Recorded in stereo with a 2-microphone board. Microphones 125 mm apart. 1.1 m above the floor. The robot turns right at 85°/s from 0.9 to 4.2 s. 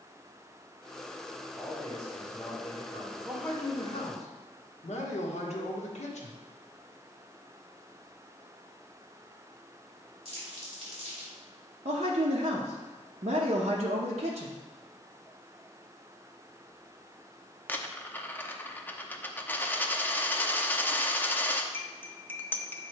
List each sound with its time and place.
1.5 s a man speaking: 30° right, 3 m; by 3.1 s 110° left, 3 m
3.2 s a man speaking: 10° right, 1.2 m; by 6.4 s 70° left, 1.2 m
10.2 s crumpling: 50° right (ahead or behind), 2.5 m
11.8 s a man speaking: 70° right (ahead or behind), 0.7 m
17.7 s a dropped coin: 15° left (ahead or behind), 0.5 m
21.7 s cutlery clinking: 15° left (ahead or behind), 0.5 m